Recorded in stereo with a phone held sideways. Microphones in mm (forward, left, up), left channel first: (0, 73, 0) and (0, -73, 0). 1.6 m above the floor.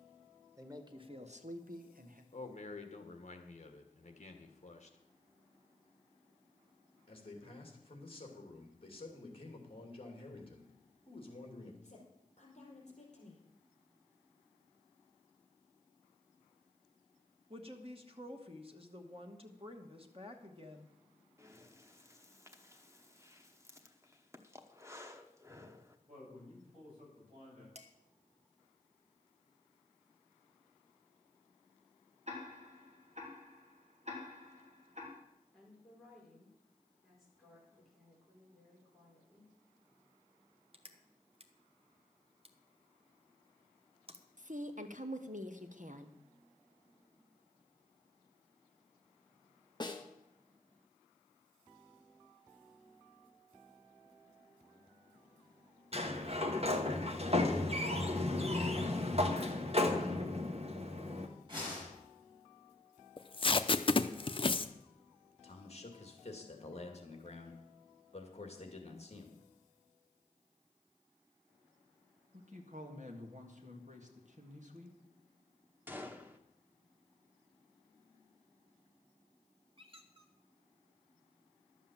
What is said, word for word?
They make you feel sleepy and... Oh, Mary, don't remind me of it. And again he flushed. As they passed from the supper room, they suddenly came upon John Harrington, who was wandering... He said, come down and speak to me. Which of these trophies is the one to bring this back again? Well, when you pull us up the blind... And the writing, asked Garth mechanically and very quietly. See and come with me if you can. Shook his fist at the lads on the ground, but of course they did not see him. What do you call a man who wants to embrace the chimney sweep?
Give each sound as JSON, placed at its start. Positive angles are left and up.
{"t": 0.6, "sound": "a man speaking", "side_deg": -20, "distance_m": 1.7}
{"t": 2.3, "sound": "a man speaking", "side_deg": 50, "distance_m": 1.6}
{"t": 7.1, "sound": "a man speaking", "side_deg": 40, "distance_m": 2.5}
{"t": 11.8, "sound": "a woman speaking", "side_deg": 50, "distance_m": 4.5}
{"t": 17.5, "sound": "a woman speaking", "side_deg": -40, "distance_m": 1.2}
{"t": 21.4, "sound": "breathing", "side_deg": -20, "distance_m": 0.9}
{"t": 26.1, "sound": "a man speaking", "side_deg": -45, "distance_m": 9.0}
{"t": 27.8, "sound": "dishes clattering", "side_deg": -50, "distance_m": 1.5}
{"t": 32.3, "sound": "ticking", "side_deg": -50, "distance_m": 3.0}
{"t": 35.5, "sound": "a woman speaking", "side_deg": 0, "distance_m": 6.0}
{"t": 40.7, "sound": "crushing", "side_deg": -40, "distance_m": 0.9}
{"t": 44.4, "sound": "a woman speaking", "side_deg": -60, "distance_m": 1.0}
{"t": 49.8, "sound": "a snare drum", "side_deg": 30, "distance_m": 1.1}
{"t": 55.9, "sound": "a sliding door", "side_deg": -45, "distance_m": 1.2}
{"t": 61.5, "sound": "a whoosh", "side_deg": -35, "distance_m": 6.5}
{"t": 63.2, "sound": "tape being pulled", "side_deg": 35, "distance_m": 0.6}
{"t": 65.4, "sound": "a man speaking", "side_deg": 45, "distance_m": 1.9}
{"t": 72.3, "sound": "a man speaking", "side_deg": -55, "distance_m": 2.0}
{"t": 75.9, "sound": "a gunshot", "side_deg": -15, "distance_m": 1.0}
{"t": 79.8, "sound": "a squeak", "side_deg": -40, "distance_m": 1.4}